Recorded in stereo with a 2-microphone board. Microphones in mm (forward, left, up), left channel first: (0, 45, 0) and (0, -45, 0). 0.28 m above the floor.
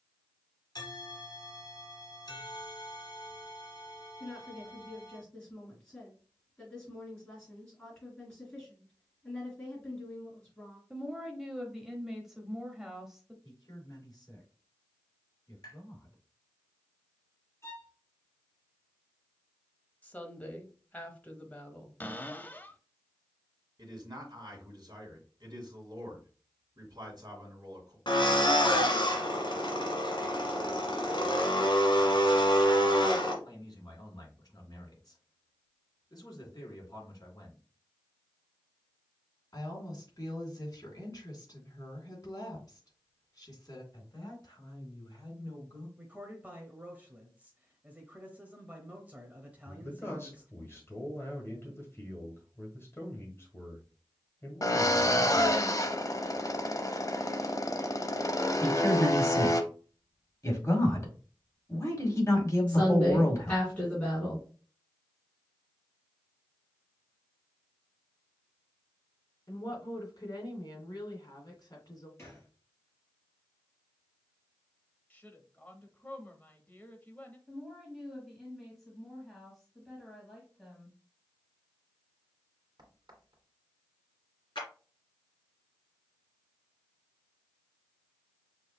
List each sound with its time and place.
0.8 s a bell: 55° left (ahead or behind), 1.2 m
4.2 s a woman speaking: 25° left (ahead or behind), 2.5 m
10.9 s a woman speaking: 5° right (ahead or behind), 0.9 m
13.4 s a man speaking: 45° left (ahead or behind), 3 m
15.6 s tapping: 45° left (ahead or behind), 2.5 m
17.6 s a violin: 35° left (ahead or behind), 3 m
20.0 s a woman speaking: 20° left (ahead or behind), 1.1 m
22.0 s a cupboard door: 20° left (ahead or behind), 0.5 m
23.8 s a man speaking: 55° right (ahead or behind), 2 m
28.1 s a drill: 70° left (ahead or behind), 1.4 m
33.5 s a man speaking: 50° left (ahead or behind), 2.5 m
39.5 s a woman speaking: 45° left (ahead or behind), 2.5 m
43.9 s a man speaking: 50° left (ahead or behind), 3 m
46.0 s a man speaking: 20° right (ahead or behind), 1.0 m
49.6 s a man speaking: 30° left (ahead or behind), 1.5 m
54.6 s a drill: 40° left (ahead or behind), 0.6 m
58.6 s a man speaking: 35° left (ahead or behind), 2 m
62.7 s a woman speaking: 20° left (ahead or behind), 2.5 m
69.5 s a woman speaking: 50° left (ahead or behind), 2 m
72.2 s a gunshot: 30° left (ahead or behind), 2 m
75.1 s a woman speaking: 20° left (ahead or behind), 0.9 m
77.5 s a woman speaking: 5° left (ahead or behind), 1.8 m
82.8 s a crack: 60° right (ahead or behind), 2 m
84.5 s a clap: 65° left (ahead or behind), 3.5 m